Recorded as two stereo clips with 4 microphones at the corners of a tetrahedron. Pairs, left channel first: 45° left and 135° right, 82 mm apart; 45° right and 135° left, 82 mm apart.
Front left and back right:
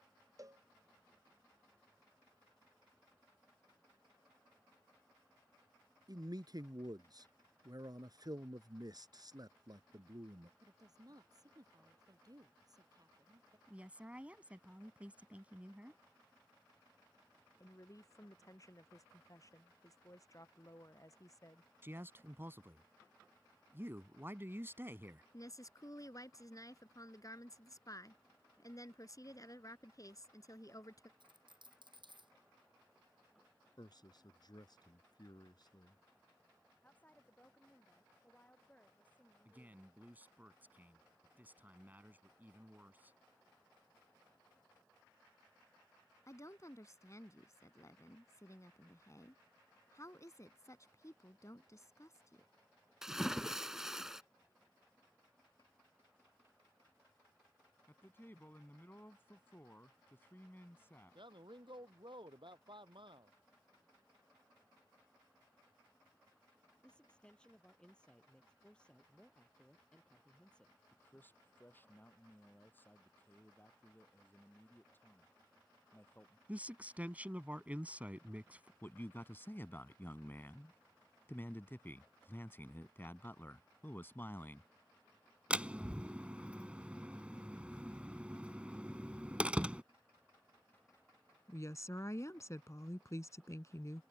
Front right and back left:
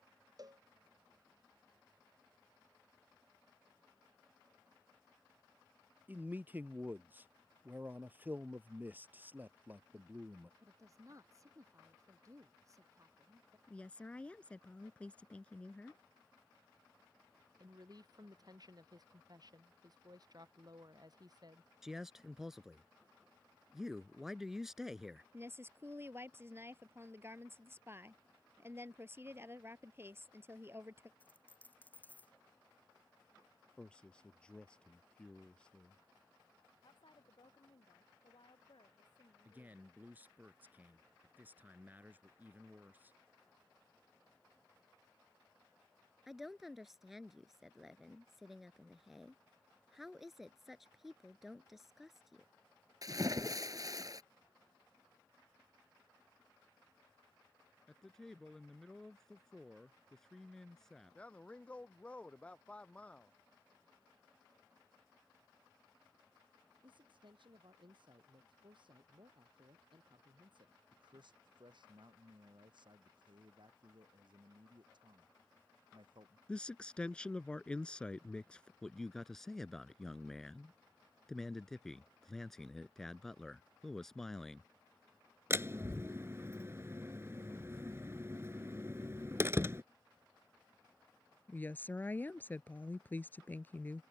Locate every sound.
0.4 s a cowbell: 175° left
6.1 s a man speaking: 160° right
10.6 s a woman speaking: 175° right
13.7 s a woman speaking: 90° right
17.6 s a woman speaking: 95° left
21.8 s a man speaking: 145° right
25.3 s a woman speaking: 80° left
31.2 s a dropped coin: 115° right
33.8 s a man speaking: 30° left
36.8 s a woman speaking: 25° right
39.5 s a man speaking: straight behind
46.3 s a woman speaking: 50° left
53.0 s a splash: 145° left
57.9 s a man speaking: 30° left
61.1 s a man speaking: 120° right
66.8 s a man speaking: 125° left
70.9 s a man speaking: 110° left
76.5 s a man speaking: 100° right
78.8 s a man speaking: 35° left
85.5 s a door slam: 160° left
91.5 s a woman speaking: 15° left